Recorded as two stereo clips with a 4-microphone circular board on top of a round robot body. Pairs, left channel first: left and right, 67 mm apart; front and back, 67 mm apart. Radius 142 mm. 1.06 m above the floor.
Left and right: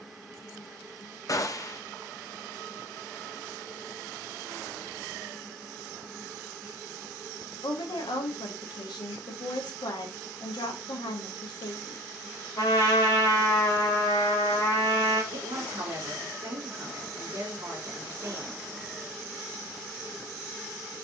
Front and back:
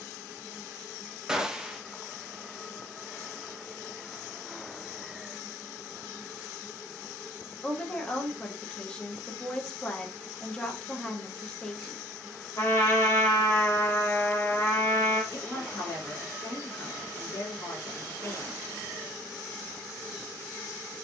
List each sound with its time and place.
1.3 s a gunshot: 100° left, 0.6 m
7.6 s a woman speaking: 75° left, 0.7 m
12.6 s a trumpet: 55° left, 1.4 m
15.3 s a woman speaking: 50° right, 1.2 m